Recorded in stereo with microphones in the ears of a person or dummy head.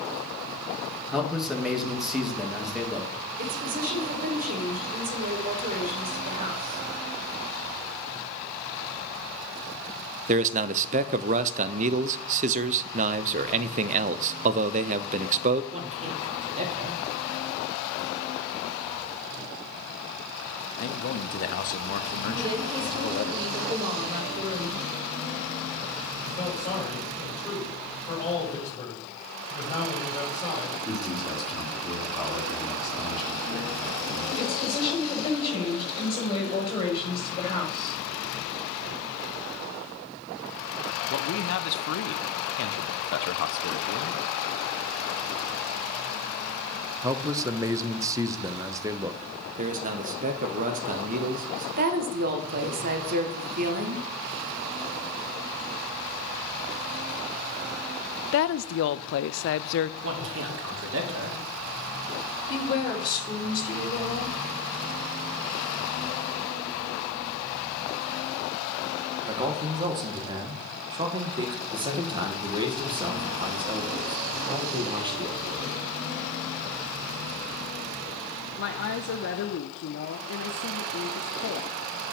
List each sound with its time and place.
1.1 s a man speaking: 5° right (ahead or behind), 1.9 m
3.4 s a woman speaking: 50° right (ahead or behind), 3 m
10.3 s a man speaking: 40° right (ahead or behind), 0.6 m
15.7 s a man speaking: 40° right (ahead or behind), 2.5 m
20.8 s a man speaking: 50° left (ahead or behind), 1.1 m
22.3 s a woman speaking: 30° right (ahead or behind), 2.5 m
26.2 s a man speaking: 20° left (ahead or behind), 6 m
30.9 s a man speaking: 5° right (ahead or behind), 4.5 m
34.4 s a woman speaking: 30° left (ahead or behind), 7.5 m
41.1 s a man speaking: 70° left (ahead or behind), 0.9 m
47.0 s a man speaking: 20° right (ahead or behind), 0.8 m
49.6 s a man speaking: 45° right (ahead or behind), 0.8 m
51.8 s a woman speaking: 55° right (ahead or behind), 1.7 m
58.3 s a woman speaking: 65° left (ahead or behind), 0.5 m
60.0 s a man speaking: 75° right (ahead or behind), 2.5 m
62.5 s a woman speaking: 25° left (ahead or behind), 4.5 m
69.2 s a man speaking: 25° right (ahead or behind), 1.2 m
71.7 s a man speaking: 25° right (ahead or behind), 1.9 m
78.6 s a woman speaking: 60° left (ahead or behind), 1.0 m